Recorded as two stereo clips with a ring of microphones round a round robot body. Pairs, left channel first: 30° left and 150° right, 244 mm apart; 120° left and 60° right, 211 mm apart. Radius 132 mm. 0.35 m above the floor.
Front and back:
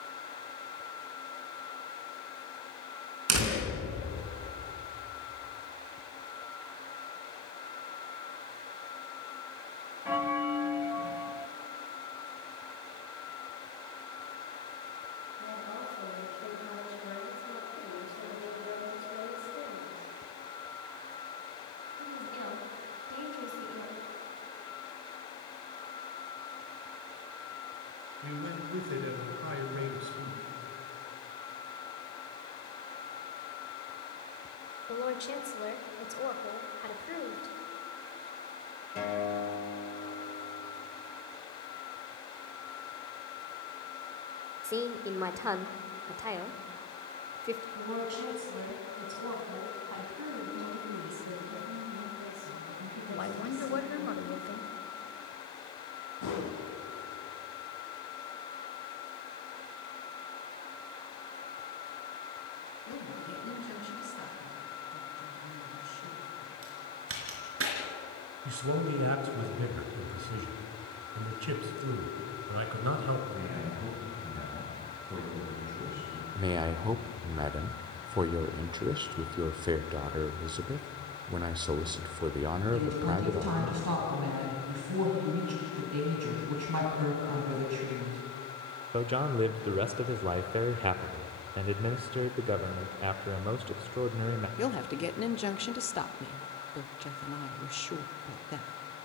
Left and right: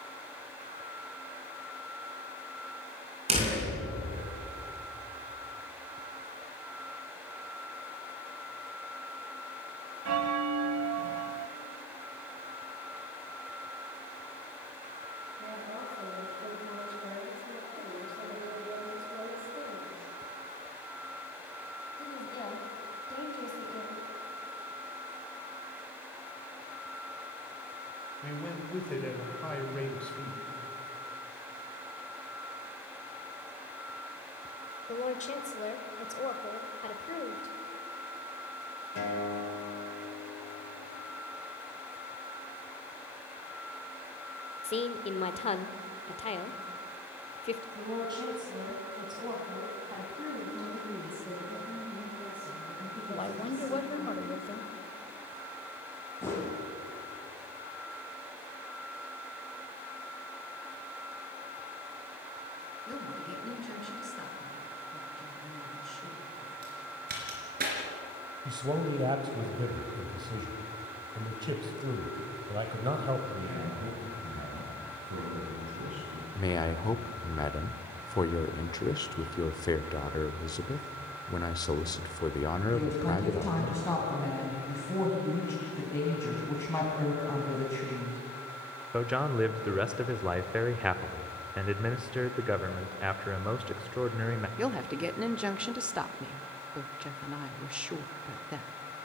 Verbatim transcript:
We went with it at a high rate of speed. The Lord Chancellor, its oracle, had approved. Seen in my tongue, Mateo, fifty. The Lord Chancellor, its oracle, had approved. Well, I wonder what her mother will think. He swung the axe with vigor and precision, and the chips flew, but I could not help them. May I hope, madam, for your interest with your fair daughter Elizabeth, when I solicit for the honor of a private eye. Time to stop, madam, before he reached the danger which might lurk under the trees. So John lived the rest of his life very happily, and administered the government after a most extraordinary method. You'll have to get an injunction to stop me. Both Jeff and I were sure about that.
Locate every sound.
3.3 s a door slam: 125° right, 4.5 m
10.1 s a bell: 70° right, 0.6 m
15.4 s a woman speaking: 10° right, 9.5 m
22.0 s a woman speaking: 170° right, 3.5 m
28.2 s a man speaking: 155° right, 2 m
34.9 s a woman speaking: 70° left, 1.6 m
39.0 s a guitar: 90° left, 8 m
44.6 s a woman speaking: 145° left, 1.1 m
47.8 s a woman speaking: 130° right, 4 m
50.5 s a woman speaking: 145° right, 7.5 m
53.1 s a woman speaking: 60° left, 2 m
56.2 s a whoosh: 40° left, 5.5 m
62.9 s a woman speaking: 30° left, 5.5 m
66.6 s a crack: 115° right, 3.5 m
68.5 s a man speaking: 130° right, 1.7 m
73.3 s a man speaking: 70° right, 7 m
76.3 s a man speaking: 165° left, 0.9 m
82.7 s a woman speaking: 160° right, 3 m
88.9 s a man speaking: 140° right, 0.8 m
94.6 s a woman speaking: 20° left, 0.9 m